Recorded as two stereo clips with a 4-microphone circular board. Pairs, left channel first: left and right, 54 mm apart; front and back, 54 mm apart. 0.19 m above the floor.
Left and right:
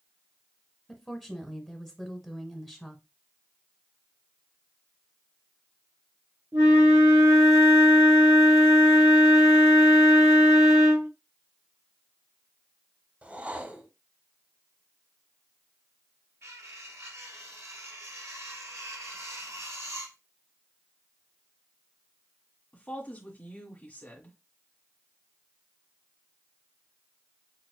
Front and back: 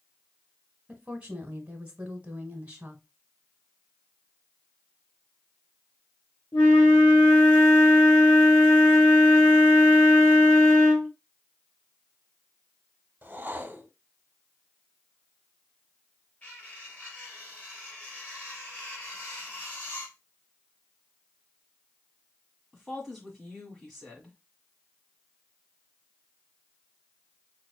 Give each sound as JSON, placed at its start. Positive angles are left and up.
{"t": 0.9, "sound": "a woman speaking", "azimuth_deg": 160, "distance_m": 1.0}
{"t": 6.5, "sound": "a flute", "azimuth_deg": -65, "distance_m": 3.0}
{"t": 13.2, "sound": "a whoosh", "azimuth_deg": -140, "distance_m": 0.8}
{"t": 16.4, "sound": "cutlery clinking", "azimuth_deg": -60, "distance_m": 2.5}
{"t": 22.7, "sound": "a woman speaking", "azimuth_deg": 80, "distance_m": 1.5}